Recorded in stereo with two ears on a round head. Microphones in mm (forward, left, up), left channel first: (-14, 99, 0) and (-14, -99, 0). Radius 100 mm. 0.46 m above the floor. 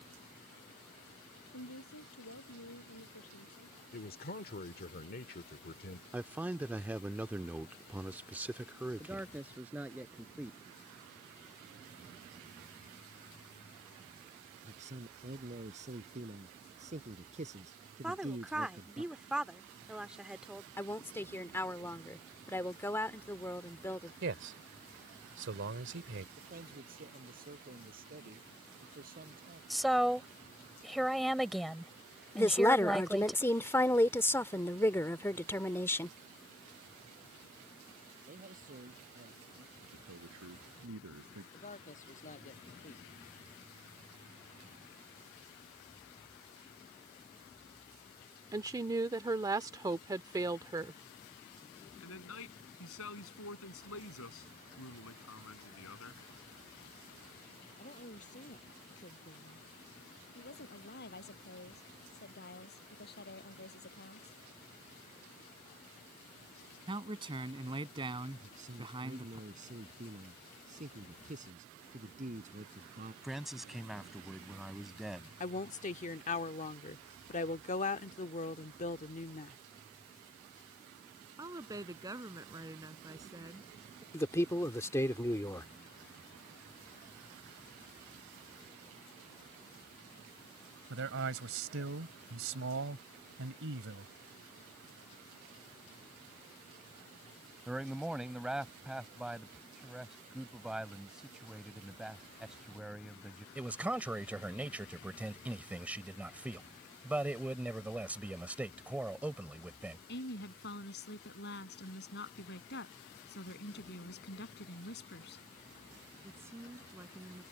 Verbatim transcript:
It was contrary to her nature to pretend. I find that I have another note upon a specific hurricane. The darkness was not yet complete. Like some ordinary silly female sinking to kisses. To Father will cry. Be with Father, Elisha had told. I won't stay here an hour longer, but I will go out into the world and build it. Yes, so long as he paid. The friends would sit in the circle in the study for some time. So, here I am again. This latter argument to... seemed finally to soften the rigor of her determination. They had served as poetry, neither. The darkness was not yet complete. And she knew that her last hope had failed her. And at night, he sallies forth and slays us, gloomily commented the other. I don't understand, said Gwen. He wasn't alive, I suppose, said Giles, with a shudder on Grace's account. Count returned and laid down some behind the Mary silly female, sinking to kisses to the deeds with the God. Francis came afterward when I was dead. I won't stay here an hour longer, but I will go out into the world and build a new map. I'll obey the government right enough, I said. The people of the state of New York. For their eyes were still and small and evil. During the morning, the raft passed by the picturesque group of islands situated in the vast estuary of the... It was contrary to her nature to pretend anything she did not feel, but it would nevertheless be a mistake to quarrel openly with Ben. Amy had fallen asleep at last and must not be waked up, so their interview was conducted in whispers. It seemed like an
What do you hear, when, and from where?
1.5 s a woman speaking: 65° left (ahead or behind); by 3.8 s 70° left (ahead or behind)
3.9 s a man speaking: 45° left (ahead or behind)
6.1 s a man speaking: 5° right (ahead or behind)
9.0 s a man speaking: 10° right (ahead or behind)
14.6 s a man speaking: 35° right (ahead or behind)
18.0 s a woman speaking: 5° right (ahead or behind)
20.8 s a woman speaking: 10° left (ahead or behind)
24.2 s a man speaking: 55° right (ahead or behind)
26.4 s a man speaking: 45° right (ahead or behind)
29.7 s a woman speaking: centre (ahead or behind)
32.4 s a woman speaking: 10° left (ahead or behind)
38.3 s a man speaking: 40° right (ahead or behind)
39.8 s a man speaking: 75° right (ahead or behind)
41.5 s a man speaking: 35° left (ahead or behind)
48.5 s a woman speaking: 15° right (ahead or behind)
52.0 s a man speaking: 75° left (ahead or behind)
57.8 s a woman speaking: 35° left (ahead or behind)
60.4 s a woman speaking: 50° left (ahead or behind)
66.9 s a man speaking: 20° right (ahead or behind)
68.4 s a man speaking: 35° right (ahead or behind)
73.2 s a man speaking: centre (ahead or behind)
75.4 s a woman speaking: 35° left (ahead or behind)
81.4 s a woman speaking: 15° right (ahead or behind)
84.1 s a man speaking: 15° left (ahead or behind)
90.9 s a man speaking: 65° right (ahead or behind)
97.7 s a man speaking: 5° right (ahead or behind)
103.5 s a man speaking: 5° right (ahead or behind)
110.1 s a woman speaking: 50° left (ahead or behind)
116.2 s a woman speaking: 10° right (ahead or behind)